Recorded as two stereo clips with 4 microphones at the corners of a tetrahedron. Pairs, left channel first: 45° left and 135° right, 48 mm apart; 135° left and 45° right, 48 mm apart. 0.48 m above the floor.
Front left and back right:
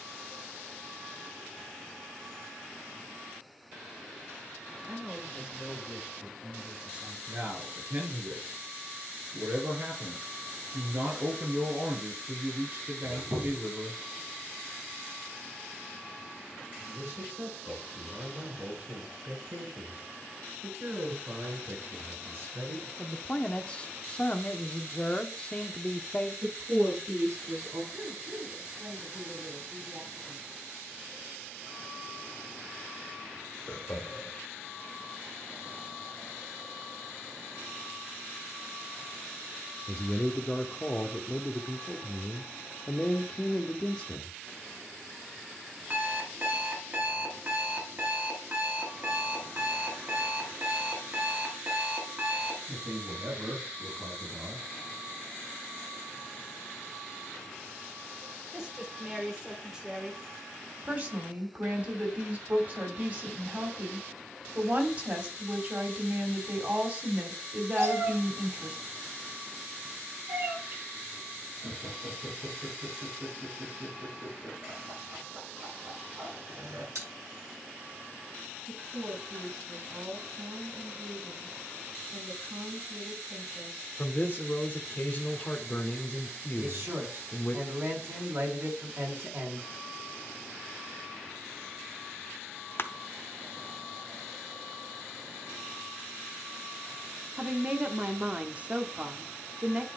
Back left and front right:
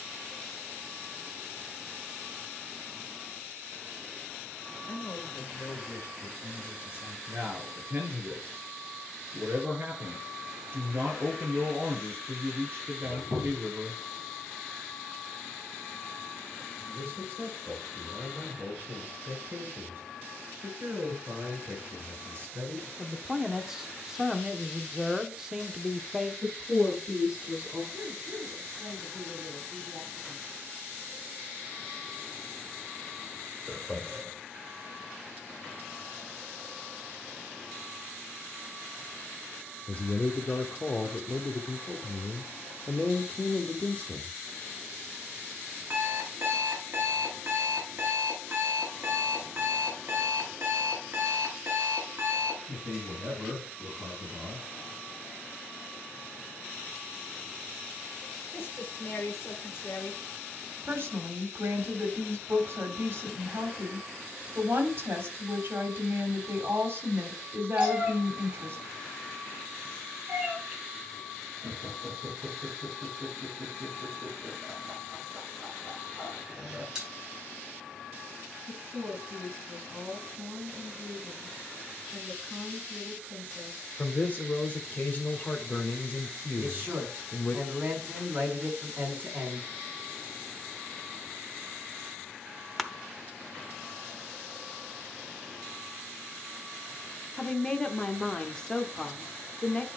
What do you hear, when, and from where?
4.8 s a man speaking: 160° left, 1.7 m
7.3 s a man speaking: 90° right, 6 m
13.0 s a squeak: 95° right, 6 m
16.8 s a man speaking: 95° right, 5 m
23.0 s a man speaking: 20° left, 1.0 m
26.4 s a woman speaking: 120° right, 5.5 m
27.9 s a woman speaking: 85° right, 3 m
33.7 s laughter: 40° left, 1.7 m
39.9 s a man speaking: 95° left, 0.9 m
45.9 s an alarm clock: 90° right, 2.5 m
52.7 s a man speaking: 105° right, 4 m
58.5 s a woman speaking: 140° left, 1.5 m
60.9 s a woman speaking: 85° right, 3 m
67.8 s a cat meowing: 115° right, 4 m
71.6 s laughter: 115° right, 5.5 m
77.0 s a pop: 120° right, 6 m
78.7 s a woman speaking: 105° right, 4.5 m
84.0 s a man speaking: 90° left, 1.3 m
86.6 s a man speaking: 100° right, 4.5 m
92.8 s crushing: 45° left, 0.8 m
97.4 s a woman speaking: 170° right, 0.8 m